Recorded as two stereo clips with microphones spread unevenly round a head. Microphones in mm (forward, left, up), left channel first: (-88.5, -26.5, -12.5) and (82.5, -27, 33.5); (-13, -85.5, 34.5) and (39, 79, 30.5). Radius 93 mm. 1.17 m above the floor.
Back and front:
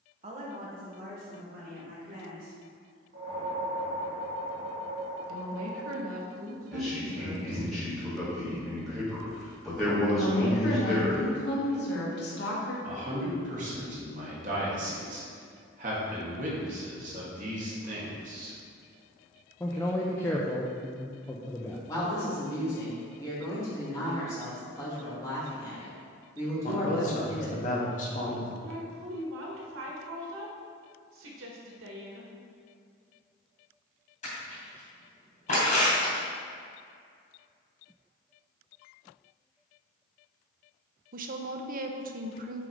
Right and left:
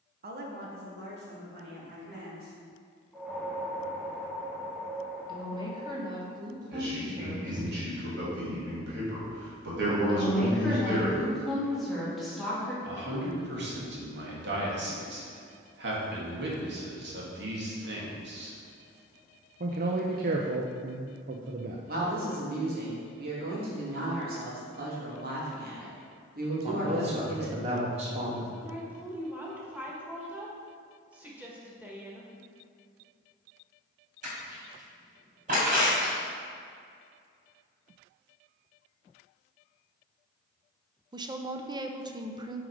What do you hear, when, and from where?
0.2 s a woman speaking: 65° left, 1.0 m; by 2.5 s 45° left, 4 m
3.1 s a whoosh: 15° right, 2 m
5.3 s a woman speaking: 10° left, 1.7 m
6.7 s a man speaking: 95° left, 3 m
10.1 s a woman speaking: 165° left, 2.5 m
12.8 s a man speaking: 55° left, 2.0 m
19.6 s a man speaking: 110° left, 0.7 m
21.9 s a woman speaking: 110° left, 2.5 m
26.6 s a man speaking: 130° left, 1.5 m
28.6 s a woman speaking: 5° right, 1.9 m
34.2 s crushing: 120° left, 3 m
41.1 s a woman speaking: 30° left, 0.7 m